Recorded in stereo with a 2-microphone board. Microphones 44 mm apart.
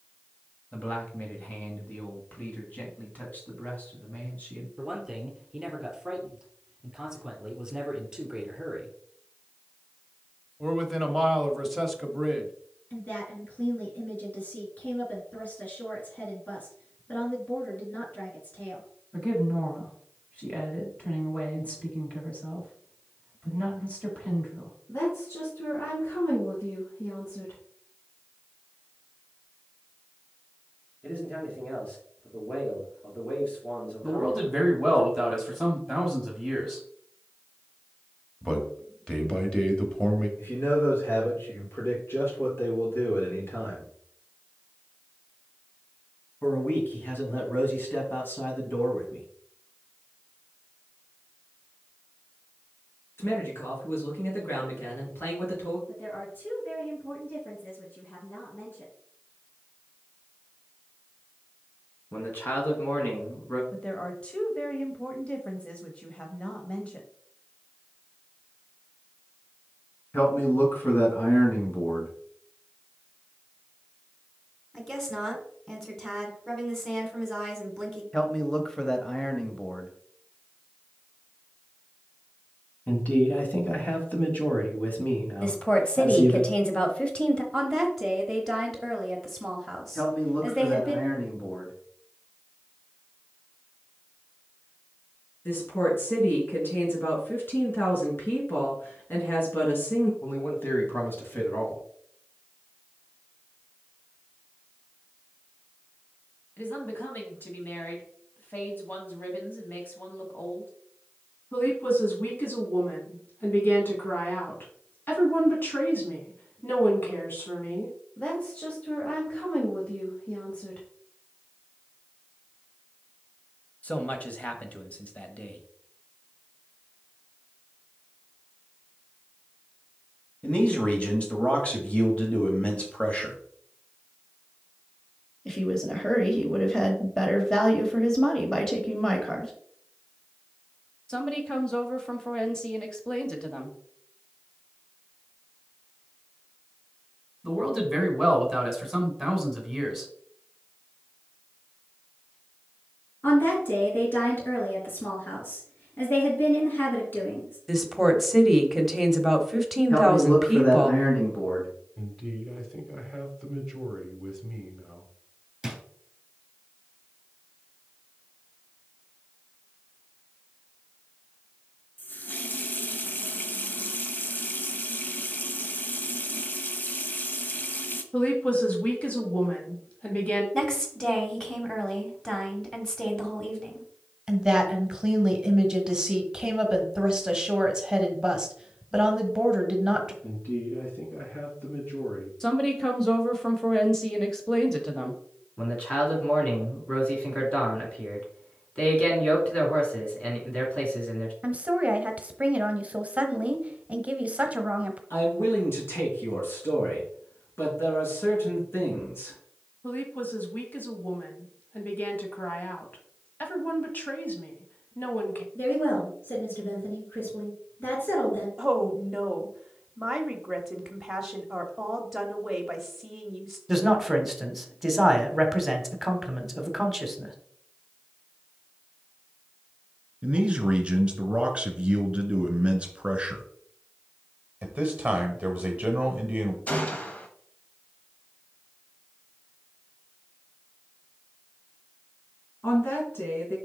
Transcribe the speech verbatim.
The black-matted hand of the old pleader gently touched the breast of the man's shield. For one thing, he never got frightened, and consequently was never in too great a hurry. We're within a mile of Reseska Bridge. And that uncleanly image of deceit came up and thrust ashore its head and bust, but on the border did not drag its tail. Forgive Nora, she added, turning away and speaking to herself, but not Mister Pendrell. That's just where I'm coming with you, he answered. It isn't anything else but the wail of the wave swans of the world did very well without us for some thousands of years. But day by day the poor make... If you know those habits, you can predict just what they will do at any time. For a week, he hasn't let Rosie step outside the door with me. Smerdyakov, who was looking at the ground again and playing with the toy... But there are two very important differences which you have not mentioned. When the child of morning... But there are two very important differences which you have not mentioned. Help me look for that ironing board. I guess not, answered Tad, rubbing the sand from his eyes and blinking. Help me look for that ironing board. Indeed, I think I have the majority with me now. This port city contains about fifteen thousand. On that day, they dined early at the small house. Help me look for that been... ironing board. This port city contains about fifteen thousand people and has but a single... Only one theory promised to fit it all. It is unbecoming to be married. Fades one's ribbons and makes one look old. Philippe was as weak as a woman and began to cry out, "Everyone betrays me. No one cares for me." "That's just where I'm coming with you," he answered. So much has happened to him since that day. In these regions, the rocks have yielded to immense pressure. If he was in a hurry, he would have had better value for his money by taking my cart. Somebody comes over from Forensi and explains it to them. The world did very well without us for some thousands of years. On that day, they dined early at the small house, as they had been in the habit of doing. This port city contains about fifteen thousand people. Help me look for that ironing board. Indeed, I think I have the majority with me now. Philippe was as weak as a woman and began... Next day he came early, dined, and stayed the whole evening. And that uncleanly image of deceit came up and thrust ashore its head and bust, but on the border did not... Indeed, I think I have the majority. Somebody comes over from Forensi and explains it to them. When the child of morning, rosy-fingered dawn, appeared, they again yoked their horses and their places in their... I'm sorry I had to spring it on you so suddenly and give you such a wrong impression. I'm willing to take your story. But there are certain things. Philippe was as weak as a woman and began to cry out, "Everyone betrays me. No one can..." "Very well," said Mister Bethany crisply. "That's settled then." "Oh, no. My regret and compassion are all done away by seeing you..." Does not, for instance, desire represent a complement of the consciousness? In these regions, the rocks have yielded to immense pressure. At this time, there was a general Indian... On that day, they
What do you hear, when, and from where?
0.7 s a man speaking: 30° left (ahead or behind), 1.7 m; by 4.7 s 40° left (ahead or behind), 3.5 m
4.8 s a man speaking: 15° right (ahead or behind), 3 m
10.6 s a man speaking: centre (ahead or behind), 1.0 m
12.9 s a woman speaking: 35° left (ahead or behind), 3 m
19.1 s a woman speaking: 30° left (ahead or behind), 4.5 m
24.9 s a woman speaking: 70° left (ahead or behind), 3 m
31.0 s a man speaking: 25° left (ahead or behind), 3.5 m
34.0 s a man speaking: 10° left (ahead or behind), 1.3 m
38.4 s a man speaking: 15° left (ahead or behind), 1.4 m
40.4 s a man speaking: 60° left (ahead or behind), 4.5 m
46.4 s a man speaking: 50° left (ahead or behind), 2.5 m
53.2 s a man speaking: 65° left (ahead or behind), 4 m
55.9 s a woman speaking: 50° left (ahead or behind), 3.5 m
62.1 s a man speaking: 50° left (ahead or behind), 2.5 m
63.7 s a woman speaking: 30° left (ahead or behind), 1.0 m
70.1 s a man speaking: 55° left (ahead or behind), 2.5 m
74.7 s a woman speaking: 5° left (ahead or behind), 2.5 m
78.1 s a man speaking: 15° left (ahead or behind), 0.9 m
82.9 s a man speaking: 40° left (ahead or behind), 1.8 m
85.4 s a woman speaking: 25° left (ahead or behind), 1.3 m
87.5 s a woman speaking: centre (ahead or behind), 1.0 m
90.0 s a man speaking: 30° left (ahead or behind), 4 m
95.5 s a woman speaking: 55° left (ahead or behind), 3 m
100.2 s a man speaking: 50° left (ahead or behind), 2.5 m
106.6 s a woman speaking: 45° left (ahead or behind), 2 m
111.5 s a woman speaking: 50° left (ahead or behind), 3 m
118.2 s a woman speaking: 30° left (ahead or behind), 1.7 m
123.8 s a man speaking: 35° left (ahead or behind), 1.1 m
130.4 s a man speaking: 30° left (ahead or behind), 1.7 m
135.4 s a woman speaking: 10° left (ahead or behind), 1.1 m
141.1 s a woman speaking: 15° left (ahead or behind), 1.3 m
147.4 s a man speaking: 5° left (ahead or behind), 2.5 m
153.2 s a woman speaking: 55° left (ahead or behind), 4 m
157.7 s a woman speaking: centre (ahead or behind), 1.1 m
159.9 s a man speaking: 30° left (ahead or behind), 2.5 m
162.0 s a man speaking: 5° left (ahead or behind), 1.7 m
165.6 s a drawer: 5° right (ahead or behind), 2.5 m
172.0 s a running tap: 45° left (ahead or behind), 0.8 m
178.1 s a woman speaking: 30° left (ahead or behind), 1.7 m
180.5 s a woman speaking: 10° left (ahead or behind), 2.0 m
184.3 s a woman speaking: 15° right (ahead or behind), 1.6 m
190.2 s a man speaking: 50° left (ahead or behind), 3.5 m
192.4 s a woman speaking: 10° left (ahead or behind), 0.9 m
195.6 s a man speaking: 25° left (ahead or behind), 3 m
201.4 s a woman speaking: 35° right (ahead or behind), 1.0 m
205.1 s a man speaking: 65° left (ahead or behind), 4 m
209.8 s a woman speaking: 40° left (ahead or behind), 1.5 m
215.6 s a woman speaking: 55° left (ahead or behind), 4.5 m
218.6 s a woman speaking: 5° right (ahead or behind), 0.9 m
223.7 s a man speaking: 5° right (ahead or behind), 1.3 m
230.2 s a man speaking: 25° right (ahead or behind), 1.6 m
234.6 s a man speaking: 15° right (ahead or behind), 1.2 m
236.7 s a gunshot: 35° left (ahead or behind), 1.0 m
242.6 s a woman speaking: 65° left (ahead or behind), 3 m